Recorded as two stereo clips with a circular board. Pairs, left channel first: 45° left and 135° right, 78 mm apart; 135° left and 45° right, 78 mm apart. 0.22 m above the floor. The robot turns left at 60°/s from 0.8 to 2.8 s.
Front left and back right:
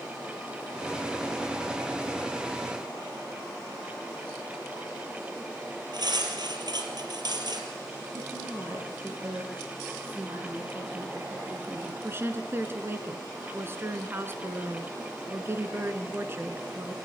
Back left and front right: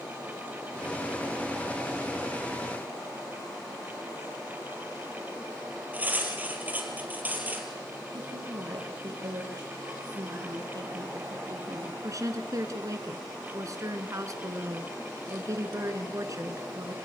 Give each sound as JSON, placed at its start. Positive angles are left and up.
{"t": 5.9, "sound": "cutlery clinking", "azimuth_deg": -115, "distance_m": 3.5}
{"t": 8.1, "sound": "a woman speaking", "azimuth_deg": -70, "distance_m": 6.5}
{"t": 12.0, "sound": "a woman speaking", "azimuth_deg": -80, "distance_m": 2.5}